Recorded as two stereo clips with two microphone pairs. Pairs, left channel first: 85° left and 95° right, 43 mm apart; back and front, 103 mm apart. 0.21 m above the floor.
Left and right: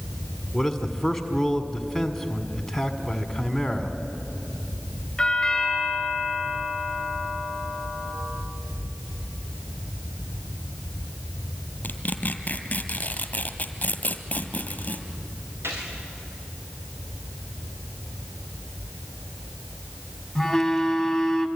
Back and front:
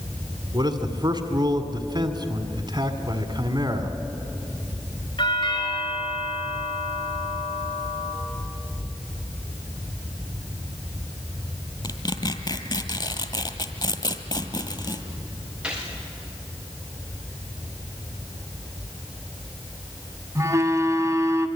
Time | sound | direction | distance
0.5 | a man speaking | straight ahead | 2.0 m
5.2 | a doorbell | 170° left | 4 m
11.8 | tearing paper | 140° left | 1.6 m
15.6 | a gunshot | 80° right | 7 m
20.4 | a phone buzzing | 5° left | 1.6 m